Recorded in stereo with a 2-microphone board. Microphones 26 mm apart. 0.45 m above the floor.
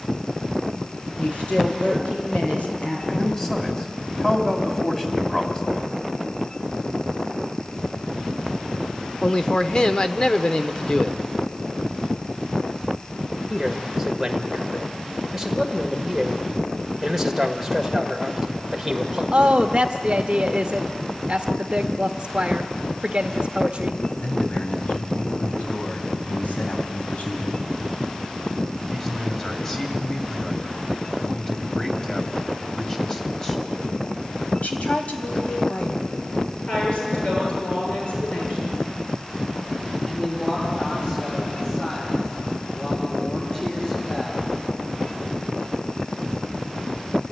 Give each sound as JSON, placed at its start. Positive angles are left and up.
{"t": 1.2, "sound": "a woman speaking", "side_deg": 70, "distance_m": 7.5}
{"t": 3.1, "sound": "a man speaking", "side_deg": 20, "distance_m": 3.0}
{"t": 9.2, "sound": "a man speaking", "side_deg": 35, "distance_m": 0.9}
{"t": 13.5, "sound": "a man speaking", "side_deg": -5, "distance_m": 1.8}
{"t": 19.3, "sound": "a woman speaking", "side_deg": -40, "distance_m": 0.8}
{"t": 24.2, "sound": "a man speaking", "side_deg": 70, "distance_m": 4.0}
{"t": 28.9, "sound": "a man speaking", "side_deg": 20, "distance_m": 2.5}
{"t": 34.5, "sound": "a woman speaking", "side_deg": 70, "distance_m": 2.5}
{"t": 36.7, "sound": "a woman speaking", "side_deg": 50, "distance_m": 6.5}
{"t": 40.0, "sound": "a woman speaking", "side_deg": 35, "distance_m": 10.0}